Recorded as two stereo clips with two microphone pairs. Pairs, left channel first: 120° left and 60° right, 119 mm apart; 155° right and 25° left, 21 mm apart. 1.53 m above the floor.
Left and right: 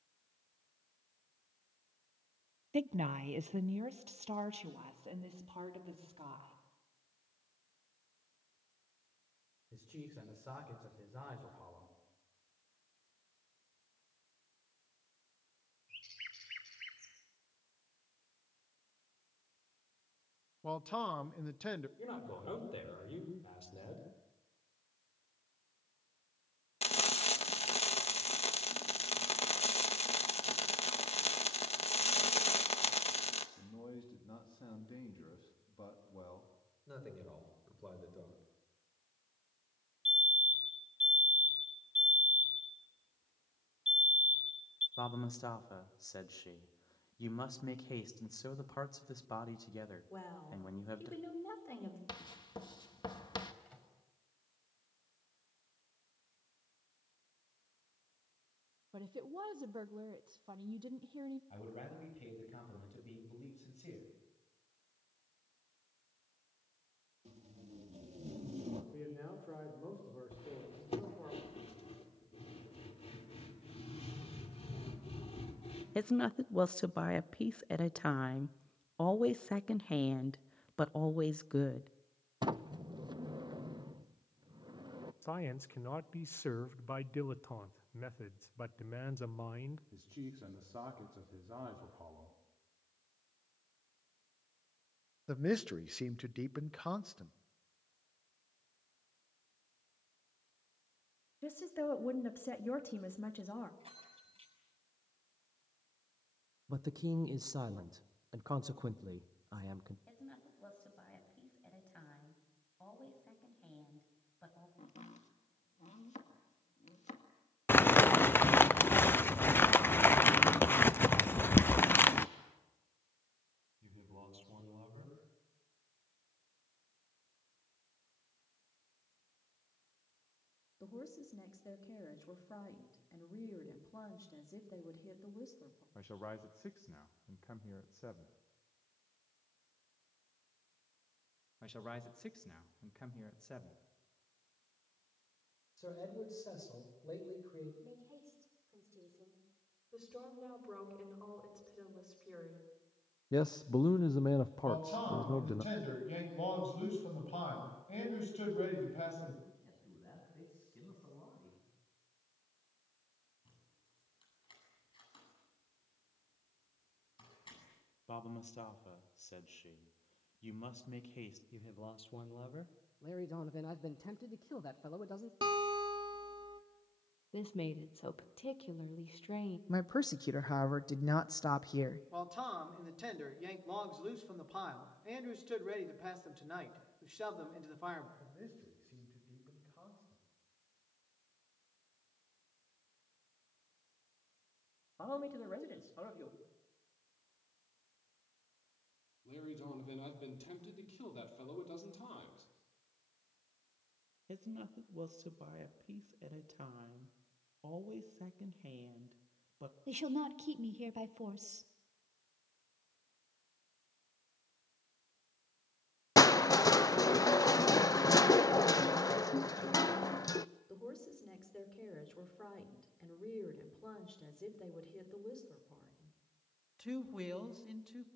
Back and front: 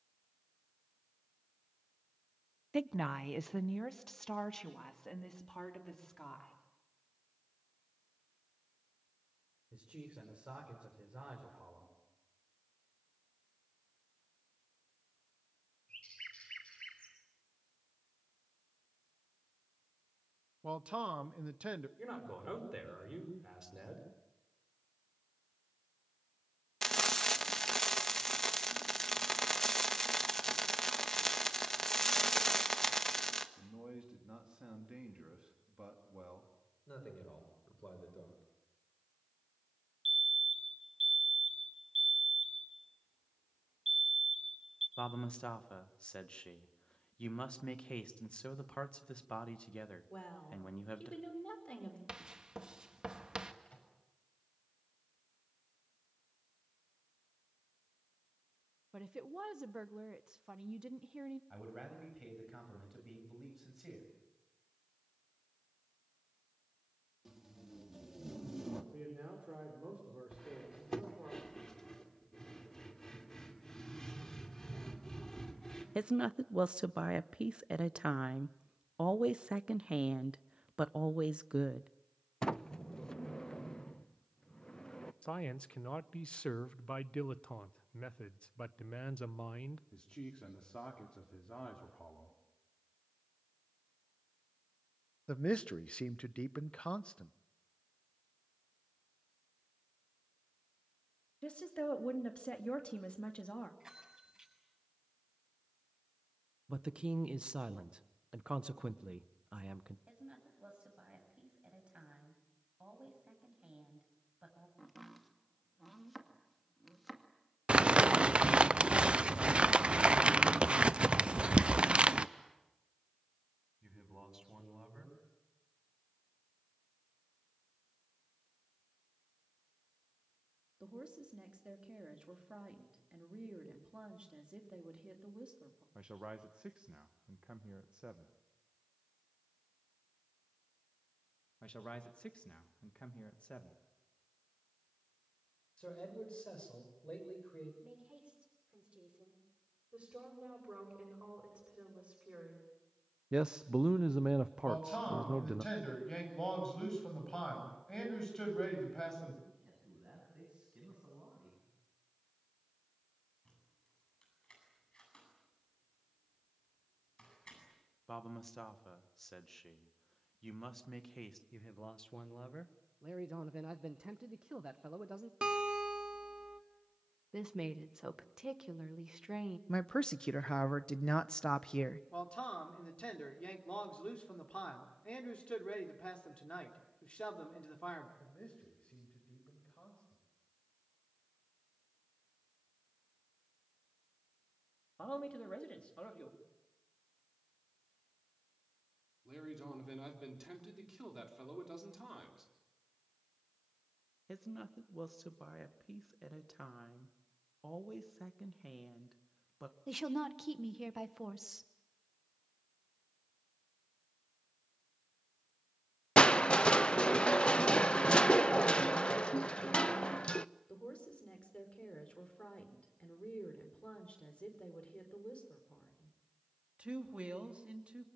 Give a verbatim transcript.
Cygnai is the nearest star to us in this part of the sky. His cheeks and the sockets of his eyes are hollow. While Tom in the tender... You're not going out there, are you? Asked Ned. The noise did not sound dangerous, but, well... Nothing at all, replied the dog. Baba Mustapha, said she, you must make haste and sew the parts of this body together. Well, and when you have you done... know nothing of... But if it was a burglar, it's funny you didn't hear any... I would rather be paid the compliment of being believed sincere. We have now tried most of our scales. So far... His method was to buy a piece at a time, always second-hand, but always good. Science cannot be served by dilettante methods, but demands a mind. His cheeks and the sockets of his eyes were hollow. The mystery seemed to deepen constantly. Just as though it wouldn't upset your team as much as ours. But the king is silent, and consequently, I am con- His method was to buy a piece at a time, always second-hand, but always... You have lost one lover? The horses next their carriage were frightened, and reared and plunged as if they would hit the whistler pole. I shall rise at six now, and come here at seven. I shall rise at six now, and come here at seven. Sir Edward Cecil lately created... Make haste, Prince Jason. The storm now broke in all its pitiless fury. Yes, Balloon is a man of parts. While Tom, no the tender, yanked logs loose from the pile, Andrew stood ready to pass them... Can't do that. They'd skin us alive. Baba Mustapha, said she, you must make haste. You have lost one lover? Larry Donovan, I've been tempted to kill that fellow a dozen... This made it so particularly strange. My persecutor, however, did not stop here. While Tom, in the tender, yanked logs loose from the pile, Andrew stood ready to pass them to Knight, who shoved them into the fire. The mystery seemed to deepen constantly. Follow me to the residence, all of you. Larry Donovan, I've been tempted to kill that fellow a dozen times. His method was to buy a piece at a time, always second-hand, but... They shall not keep me here by force. The horses next their carriage were frightened, and reared and plunged as if they would hit the Whistler party. Two wheels in two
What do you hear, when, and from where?
2.7 s a woman speaking: 35° right, 0.6 m; by 6.5 s 95° right, 4 m
9.7 s a man speaking: 25° left, 5 m
15.9 s a bird: 155° right, 6.5 m
20.6 s a man speaking: 35° left, 0.7 m
22.0 s a man speaking: 85° left, 6 m
26.8 s frying: 140° left, 1.3 m
33.6 s a man speaking: 70° left, 3 m
36.9 s a man speaking: 150° right, 6.5 m
40.0 s a fire alarm: 50° right, 6.5 m
45.0 s a man speaking: 175° left, 1.5 m
50.1 s a woman speaking: 170° right, 5 m
52.1 s writing: 70° left, 1.7 m
53.6 s a microwave: 160° right, 6.5 m
58.9 s a woman speaking: 20° right, 0.7 m
61.5 s a man speaking: 105° left, 7 m
67.2 s tape being pulled: 45° right, 2.5 m
68.9 s a man speaking: 45° left, 5.5 m
70.3 s cutlery clinking: 145° left, 2.5 m
76.0 s a woman speaking: 35° left, 0.6 m
82.4 s a sliding door: 105° right, 0.7 m
85.2 s a man speaking: 170° right, 0.7 m
89.9 s a man speaking: 125° right, 3 m
95.3 s a man speaking: 145° right, 0.7 m
101.4 s a woman speaking: 170° right, 2.5 m
103.8 s a bell: 25° right, 6.5 m
106.7 s a woman speaking: 5° right, 0.9 m
110.1 s a woman speaking: 40° left, 8 m
114.8 s chopping: 115° left, 2 m
117.7 s crumpling: 45° left, 0.6 m
123.8 s a man speaking: 35° right, 8 m
130.8 s a woman speaking: 55° left, 4 m
135.9 s a man speaking: 50° left, 1.3 m
141.6 s a man speaking: 155° right, 1.8 m
145.8 s a man speaking: straight behind, 7.5 m
147.8 s a woman speaking: 5° left, 6.5 m
149.9 s a woman speaking: 30° left, 8 m
153.3 s a man speaking: 60° left, 0.7 m
154.6 s a man speaking: 140° left, 9 m
159.4 s a man speaking: 50° left, 10 m
163.4 s keys jangling: 165° left, 8.5 m
168.1 s a man speaking: 130° left, 1.7 m
171.5 s a man speaking: 155° left, 1.6 m
173.0 s a man speaking: 60° left, 1.0 m
175.4 s a guitar: 10° right, 3 m
177.3 s a woman speaking: 80° left, 1.4 m
179.7 s a man speaking: 170° left, 0.6 m
182.1 s a man speaking: 145° right, 3 m
188.2 s a man speaking: 155° right, 6 m
195.0 s a man speaking: 175° right, 3.5 m
199.2 s a man speaking: 95° left, 4.5 m
204.3 s a woman speaking: 65° right, 1.7 m
209.9 s a woman speaking: 50° right, 1.5 m
216.2 s crushing: straight behind, 0.5 m
220.7 s a woman speaking: 155° right, 5 m
226.8 s a man speaking: 25° left, 3 m